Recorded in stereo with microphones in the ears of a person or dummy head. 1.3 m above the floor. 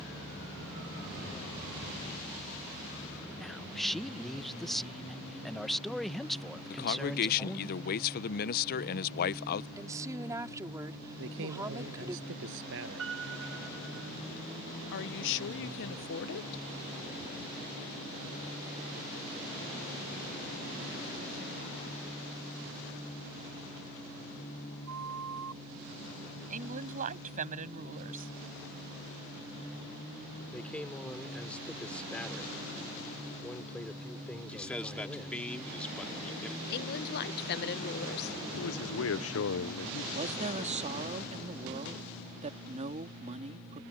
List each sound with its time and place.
3.4 s a man speaking: 5° left (ahead or behind)
6.7 s a man speaking: 50° left (ahead or behind)
9.8 s a woman speaking: 15° right (ahead or behind)
11.2 s a man speaking: 70° right (ahead or behind)
13.0 s a piano: 80° right
14.9 s a woman speaking: 65° left (ahead or behind)
24.9 s a flute: 85° right
26.5 s a woman speaking: 40° right (ahead or behind)
30.5 s a man speaking: 5° left (ahead or behind)
34.5 s a man speaking: 5° left (ahead or behind)
36.7 s a woman speaking: 55° left (ahead or behind)
38.5 s a man speaking: 70° left (ahead or behind)
40.1 s a woman speaking: 30° right (ahead or behind)